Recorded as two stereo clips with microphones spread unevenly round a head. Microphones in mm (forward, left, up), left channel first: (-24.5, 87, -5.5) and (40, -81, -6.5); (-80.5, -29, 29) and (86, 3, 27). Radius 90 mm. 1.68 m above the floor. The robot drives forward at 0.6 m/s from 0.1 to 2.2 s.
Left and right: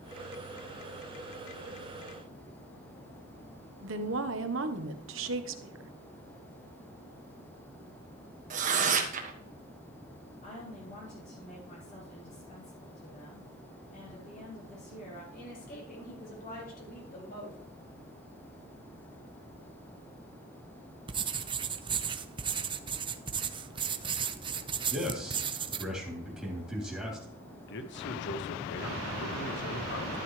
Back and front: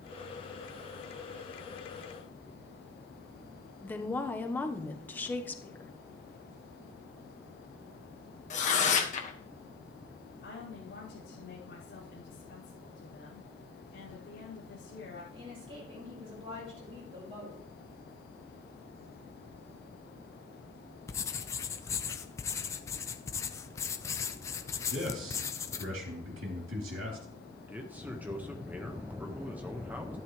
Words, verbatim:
Then why a monument to Shakespeare? I only wanted to make myself indispensable to them, and at the end of this year, in escaping, he was obliged to leave the moat. Yes, Gresham became enthusiastic. Did Sir Joseph Mayer open his own house?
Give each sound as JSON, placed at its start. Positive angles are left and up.
{"t": 3.8, "sound": "a woman speaking", "azimuth_deg": -90, "distance_m": 1.3}
{"t": 8.5, "sound": "tearing paper", "azimuth_deg": -120, "distance_m": 1.4}
{"t": 10.4, "sound": "a woman speaking", "azimuth_deg": 160, "distance_m": 5.5}
{"t": 15.3, "sound": "a woman speaking", "azimuth_deg": 70, "distance_m": 5.0}
{"t": 21.1, "sound": "writing", "azimuth_deg": -110, "distance_m": 0.7}
{"t": 24.9, "sound": "a man speaking", "azimuth_deg": 20, "distance_m": 3.5}
{"t": 27.7, "sound": "a man speaking", "azimuth_deg": 90, "distance_m": 1.4}